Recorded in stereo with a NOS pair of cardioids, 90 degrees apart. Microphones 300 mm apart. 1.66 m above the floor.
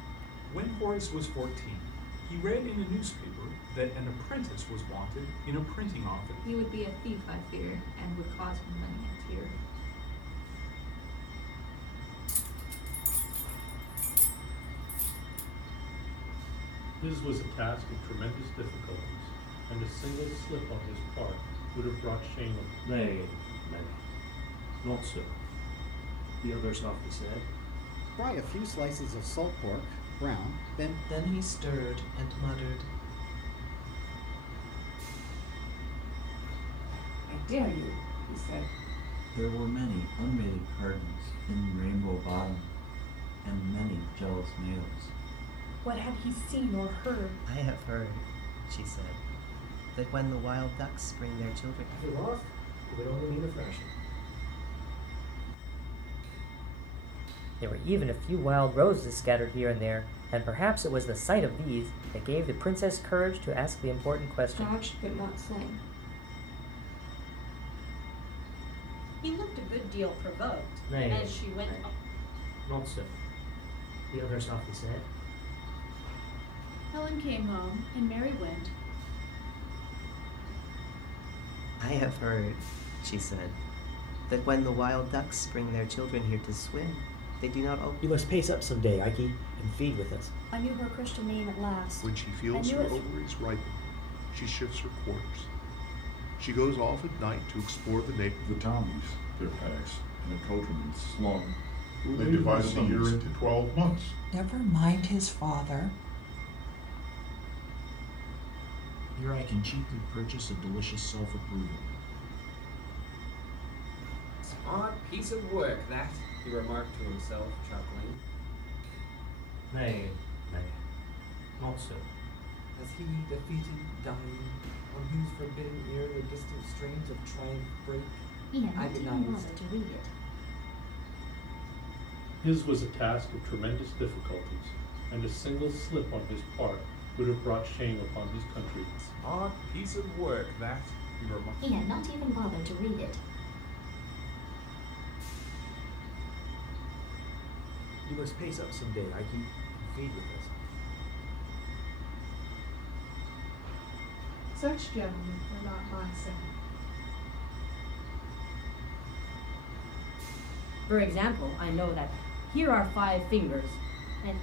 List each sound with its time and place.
0.5 s a man speaking: 40° left, 1.2 m
6.4 s a woman speaking: 55° left, 2.5 m
12.3 s keys jangling: 40° left, 2.0 m
17.0 s a man speaking: 50° left, 3.5 m
22.9 s a man speaking: 30° left, 2.5 m
28.2 s a man speaking: 35° left, 0.7 m
31.1 s a woman speaking: 45° left, 1.7 m
37.3 s a woman speaking: 65° left, 1.2 m
39.4 s a man speaking: 25° left, 1.7 m
45.9 s a woman speaking: 25° left, 1.2 m
47.5 s a man speaking: 55° right, 0.6 m
51.9 s a man speaking: 45° left, 1.8 m
57.6 s a man speaking: 10° right, 0.6 m
64.5 s a woman speaking: 30° left, 3 m
69.2 s a woman speaking: 60° left, 1.7 m
70.9 s a man speaking: 40° left, 1.2 m
76.9 s a woman speaking: 55° left, 1.2 m
81.8 s a man speaking: 70° left, 0.7 m
88.0 s a man speaking: 20° left, 0.7 m
90.5 s a woman speaking: 20° left, 1.3 m
92.0 s a man speaking: 40° left, 0.7 m
98.4 s a man speaking: 40° left, 2.5 m
102.2 s a man speaking: 55° left, 2.5 m
104.3 s a woman speaking: 20° left, 1.2 m
109.2 s a man speaking: 15° left, 1.3 m
114.4 s a man speaking: 65° left, 2 m
119.7 s a man speaking: 55° left, 3 m
122.8 s a man speaking: 35° left, 2 m
128.5 s a woman speaking: 35° left, 3 m
132.4 s a man speaking: 40° left, 2.5 m
139.0 s a man speaking: 10° left, 0.8 m
141.6 s a woman speaking: 65° left, 2.5 m
148.1 s a man speaking: 35° left, 1.0 m
154.6 s a woman speaking: 50° left, 3.5 m
160.9 s a man speaking: 65° left, 0.9 m